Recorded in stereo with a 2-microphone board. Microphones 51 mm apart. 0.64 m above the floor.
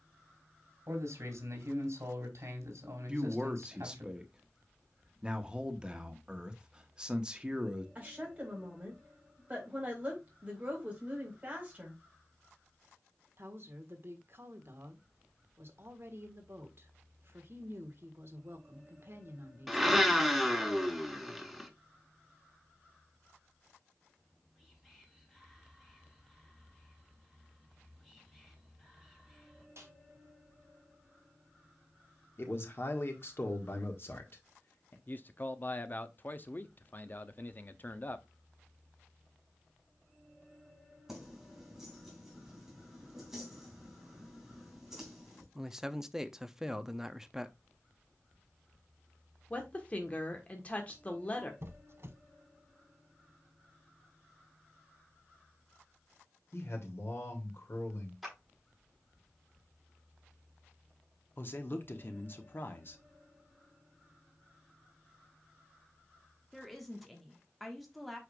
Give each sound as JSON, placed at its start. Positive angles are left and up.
{"t": 0.9, "sound": "a man speaking", "side_deg": -75, "distance_m": 2.5}
{"t": 3.1, "sound": "a man speaking", "side_deg": -15, "distance_m": 1.1}
{"t": 8.0, "sound": "a woman speaking", "side_deg": -30, "distance_m": 4.0}
{"t": 13.4, "sound": "a woman speaking", "side_deg": -55, "distance_m": 1.6}
{"t": 19.7, "sound": "a blender", "side_deg": 0, "distance_m": 1.2}
{"t": 24.2, "sound": "whispering", "side_deg": 10, "distance_m": 1.5}
{"t": 29.8, "sound": "a snare drum", "side_deg": -60, "distance_m": 4.5}
{"t": 32.4, "sound": "a man speaking", "side_deg": 50, "distance_m": 1.5}
{"t": 35.1, "sound": "a man speaking", "side_deg": 40, "distance_m": 0.6}
{"t": 41.1, "sound": "keys jangling", "side_deg": -10, "distance_m": 2.5}
{"t": 45.5, "sound": "a man speaking", "side_deg": -10, "distance_m": 0.5}
{"t": 49.5, "sound": "a woman speaking", "side_deg": 25, "distance_m": 1.3}
{"t": 51.6, "sound": "a squeak", "side_deg": -55, "distance_m": 0.9}
{"t": 56.5, "sound": "a man speaking", "side_deg": 60, "distance_m": 2.0}
{"t": 58.2, "sound": "a clap", "side_deg": -10, "distance_m": 4.0}
{"t": 61.4, "sound": "a man speaking", "side_deg": 45, "distance_m": 1.1}
{"t": 66.5, "sound": "a woman speaking", "side_deg": 0, "distance_m": 1.4}